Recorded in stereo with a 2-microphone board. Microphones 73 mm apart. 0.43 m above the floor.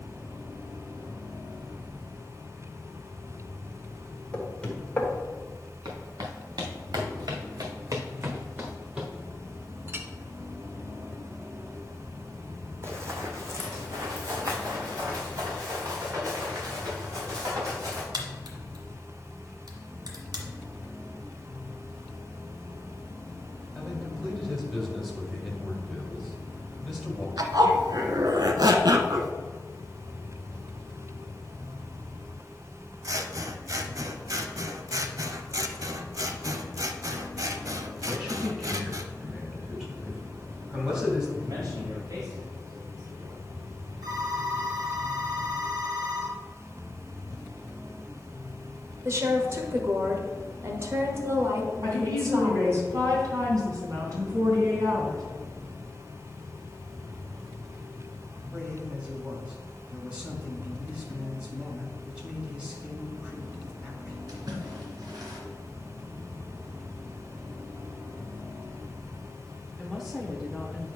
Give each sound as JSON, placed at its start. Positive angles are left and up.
{"t": 4.3, "sound": "knocking", "side_deg": 20, "distance_m": 1.3}
{"t": 5.8, "sound": "footsteps", "side_deg": -65, "distance_m": 3.0}
{"t": 9.9, "sound": "a clink", "side_deg": -35, "distance_m": 0.7}
{"t": 12.8, "sound": "running footsteps", "side_deg": -40, "distance_m": 1.1}
{"t": 18.1, "sound": "a crack", "side_deg": -85, "distance_m": 1.4}
{"t": 23.8, "sound": "a man speaking", "side_deg": -5, "distance_m": 2.0}
{"t": 27.4, "sound": "a zipper", "side_deg": -75, "distance_m": 0.8}
{"t": 33.0, "sound": "scissors", "side_deg": -60, "distance_m": 0.6}
{"t": 38.0, "sound": "a man speaking", "side_deg": -15, "distance_m": 2.5}
{"t": 41.4, "sound": "a man speaking", "side_deg": -60, "distance_m": 1.7}
{"t": 44.0, "sound": "a phone ringing", "side_deg": -70, "distance_m": 2.5}
{"t": 49.0, "sound": "a woman speaking", "side_deg": -40, "distance_m": 1.3}
{"t": 51.8, "sound": "a woman speaking", "side_deg": -60, "distance_m": 3.0}
{"t": 58.5, "sound": "a man speaking", "side_deg": -15, "distance_m": 2.5}
{"t": 64.3, "sound": "a splash", "side_deg": -65, "distance_m": 2.5}
{"t": 69.8, "sound": "a woman speaking", "side_deg": 0, "distance_m": 1.0}